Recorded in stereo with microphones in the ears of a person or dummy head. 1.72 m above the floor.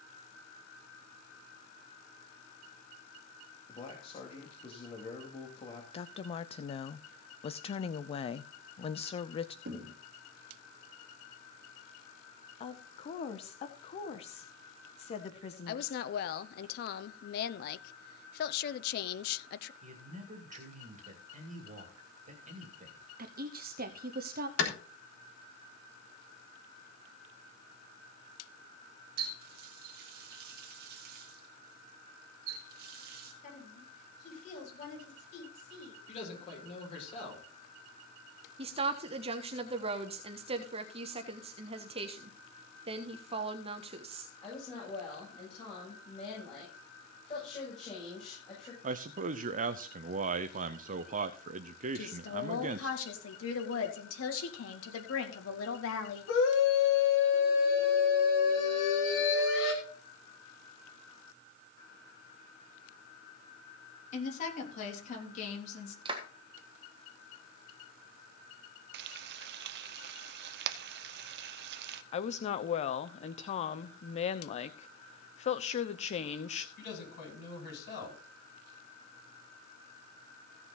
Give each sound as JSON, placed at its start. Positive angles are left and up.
{"t": 3.7, "sound": "a man speaking", "side_deg": 30, "distance_m": 2.0}
{"t": 5.9, "sound": "a woman speaking", "side_deg": 35, "distance_m": 0.6}
{"t": 9.7, "sound": "a thud", "side_deg": -70, "distance_m": 2.5}
{"t": 12.6, "sound": "a woman speaking", "side_deg": 35, "distance_m": 1.0}
{"t": 15.7, "sound": "a woman speaking", "side_deg": 60, "distance_m": 0.8}
{"t": 19.8, "sound": "a man speaking", "side_deg": -40, "distance_m": 2.0}
{"t": 23.2, "sound": "a woman speaking", "side_deg": -45, "distance_m": 1.1}
{"t": 24.6, "sound": "a clap", "side_deg": 75, "distance_m": 3.5}
{"t": 29.2, "sound": "a running tap", "side_deg": -60, "distance_m": 1.7}
{"t": 33.4, "sound": "a woman speaking", "side_deg": 45, "distance_m": 9.5}
{"t": 36.1, "sound": "a man speaking", "side_deg": 35, "distance_m": 5.5}
{"t": 38.6, "sound": "a woman speaking", "side_deg": -30, "distance_m": 1.0}
{"t": 44.4, "sound": "a woman speaking", "side_deg": 30, "distance_m": 7.0}
{"t": 48.8, "sound": "a man speaking", "side_deg": -40, "distance_m": 0.6}
{"t": 52.0, "sound": "a woman speaking", "side_deg": 90, "distance_m": 2.5}
{"t": 56.3, "sound": "a scream", "side_deg": 75, "distance_m": 3.0}
{"t": 64.1, "sound": "a woman speaking", "side_deg": 45, "distance_m": 3.5}
{"t": 66.0, "sound": "a clap", "side_deg": -30, "distance_m": 1.6}
{"t": 68.9, "sound": "frying", "side_deg": -70, "distance_m": 0.7}
{"t": 72.1, "sound": "a woman speaking", "side_deg": 40, "distance_m": 0.8}
{"t": 76.8, "sound": "a man speaking", "side_deg": 60, "distance_m": 6.5}